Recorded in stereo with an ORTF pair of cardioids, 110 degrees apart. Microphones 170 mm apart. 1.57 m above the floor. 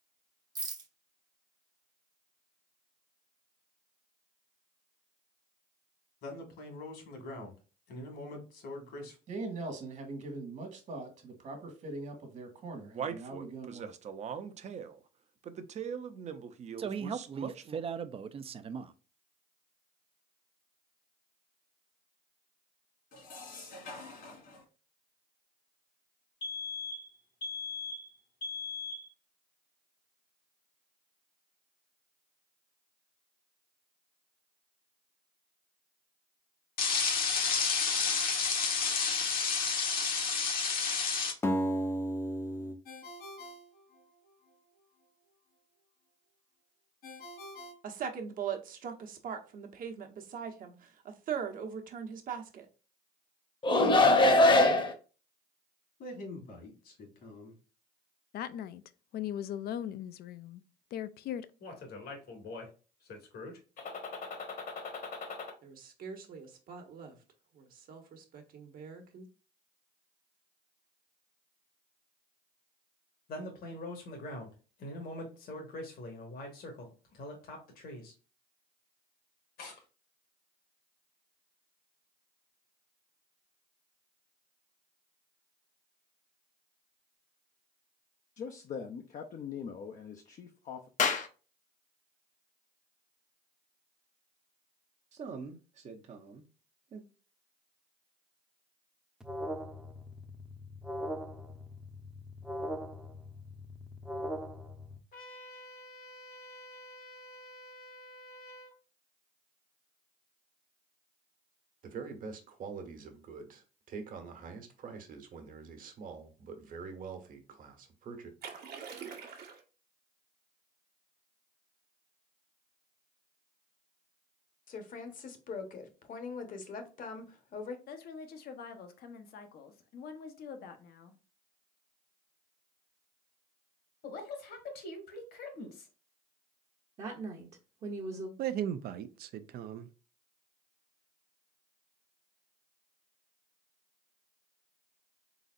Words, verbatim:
Then the plane rose from the ground, and in a moment soared gracefully. Day and Nelson, having given much thought to the proper fitting up of their corner, Whitefoot possessed a long tail, but the tail of Nimbleheels was much... So he helped Leif fit out a boat and sent him off. A second bullet struck a spark from the pavement beside him. A third overturned his basket. Let him bite, said Tom. That night, when he was alone in his room, there appeared... What a delightful boy, said Scrooge. There was scarcely a spot left where a self-respecting bear can... Then the plane rose from the ground, and in a moment soared gracefully in a wide circle until it topped the trees. Just then, Captain Nemo and his chief officer... Son, said Tom. The very best qualities of goods take on the highest prices when there is a small but very wealthy class of purchase. Sir Francis broke it, pointing with his left thumb over... Those religious revivals come in cycles, and one was due about now. But what has happened to your pretty curtains? That night, when he was... A... Let him bite, said Tom.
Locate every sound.
0.6 s a rattle: 25° right, 0.8 m
6.2 s a man speaking: 70° left, 2 m
9.3 s a man speaking: 50° right, 1.6 m
12.9 s a man speaking: 45° right, 0.7 m
16.8 s a man speaking: 35° right, 0.5 m
23.1 s dishes clattering: 65° left, 1.9 m
26.4 s a fire alarm: 60° left, 1.7 m
36.8 s frying: 60° left, 1.1 m
41.4 s a guitar: 15° left, 0.6 m
42.9 s a ringtone: 65° left, 1.8 m
47.8 s a woman speaking: 55° right, 1.1 m
53.6 s a shout: 30° left, 1.0 m
56.0 s a man speaking: 70° left, 2 m
58.3 s a woman speaking: 65° left, 0.5 m
61.6 s a man speaking: 70° left, 2 m
63.8 s a gunshot: 55° left, 1.4 m
65.6 s a woman speaking: 60° right, 1.3 m
73.3 s a man speaking: 60° left, 1.3 m
79.6 s tearing paper: 65° left, 1.5 m
88.4 s a man speaking: 50° left, 0.6 m
91.0 s a clap: 50° left, 0.7 m
95.1 s a man speaking: 45° right, 0.8 m
99.2 s an alarm: 5° right, 0.7 m
105.1 s a trumpet: 55° left, 1.1 m
111.8 s a man speaking: 55° right, 1.3 m
118.4 s a splash: 60° right, 1.2 m
124.7 s a woman speaking: 55° left, 1.1 m
127.9 s a woman speaking: 65° left, 0.9 m
134.0 s a woman speaking: 65° left, 1.7 m
137.0 s a woman speaking: 40° right, 1.0 m
138.4 s a man speaking: 65° right, 0.6 m